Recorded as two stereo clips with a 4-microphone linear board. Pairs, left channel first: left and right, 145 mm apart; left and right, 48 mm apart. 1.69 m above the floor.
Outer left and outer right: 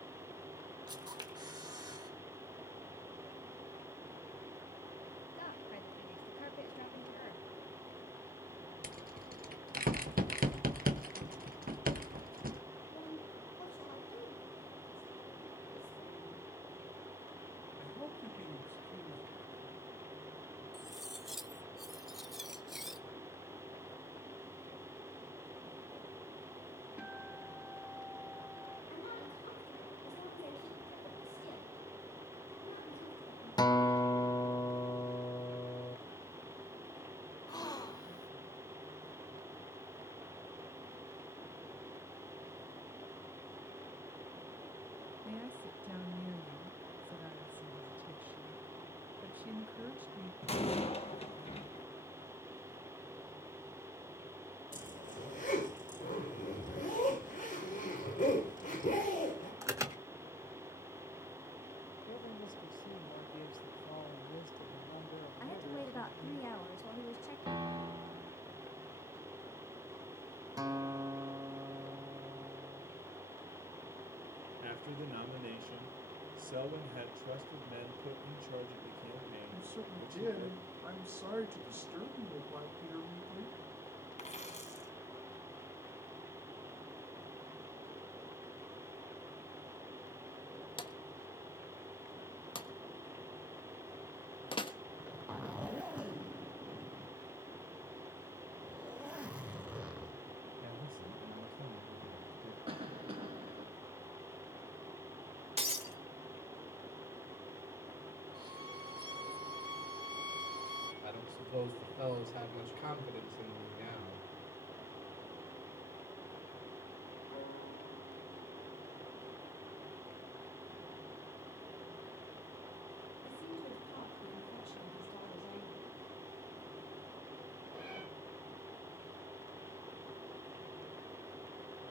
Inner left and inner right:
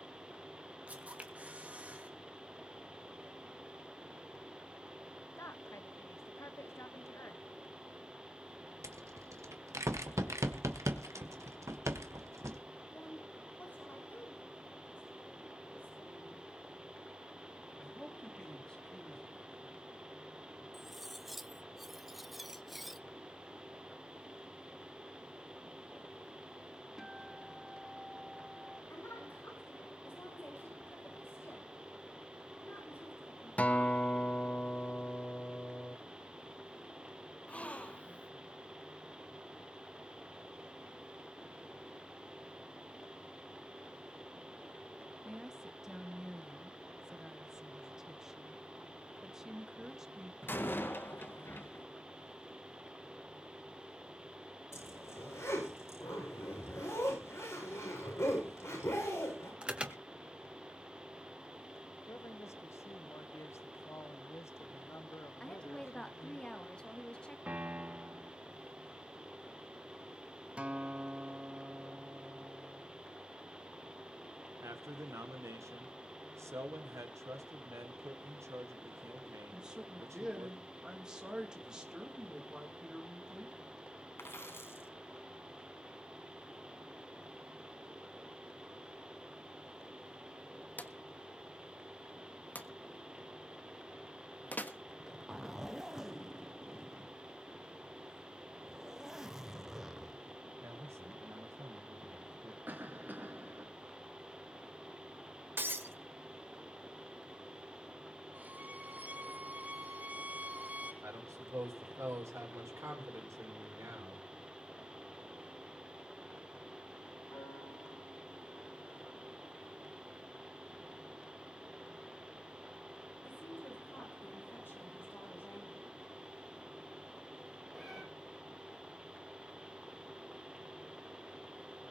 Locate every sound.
0.9 s a camera shutter: 30° right (ahead or behind), 2 m
5.4 s a woman speaking: 65° left (ahead or behind), 1.0 m
8.8 s a rattle: 80° right, 1.7 m
12.9 s a woman speaking: 40° left (ahead or behind), 4 m
17.8 s a man speaking: 15° left (ahead or behind), 3.5 m
20.7 s cutlery clinking: centre (ahead or behind), 0.8 m
27.0 s a guitar: 10° right (ahead or behind), 1.3 m
28.9 s a woman speaking: 45° left (ahead or behind), 7.5 m
33.6 s a guitar: 30° left (ahead or behind), 0.9 m
37.5 s a gasp: 25° left (ahead or behind), 0.8 m
45.2 s a woman speaking: 10° right (ahead or behind), 0.9 m
50.4 s a door slam: 45° left (ahead or behind), 1.2 m
54.7 s a zipper: 65° left (ahead or behind), 7 m
59.6 s an alarm: 20° right (ahead or behind), 1.7 m
62.1 s a man speaking: 65° left (ahead or behind), 1.1 m
65.4 s a woman speaking: 20° left (ahead or behind), 2.0 m
67.5 s a piano: 30° right (ahead or behind), 2 m
70.6 s a guitar: 25° right (ahead or behind), 0.8 m
74.6 s a man speaking: 75° right (ahead or behind), 1.7 m
79.5 s a man speaking: 15° right (ahead or behind), 3.5 m
84.2 s a dropped coin: 55° left (ahead or behind), 2.5 m
90.8 s a drawer: 35° left (ahead or behind), 1.3 m
94.9 s a zipper: 10° right (ahead or behind), 1.0 m
100.6 s a man speaking: 75° right (ahead or behind), 1.5 m
102.7 s a cough: 40° right (ahead or behind), 1.4 m
105.6 s breaking glass: 45° right (ahead or behind), 2.5 m
108.3 s a violin: 35° right (ahead or behind), 5 m
111.0 s a man speaking: 75° right (ahead or behind), 6 m
117.3 s a piano: 60° left (ahead or behind), 8 m
123.2 s a woman speaking: 45° left (ahead or behind), 8.5 m
127.7 s a cat meowing: 5° right (ahead or behind), 5 m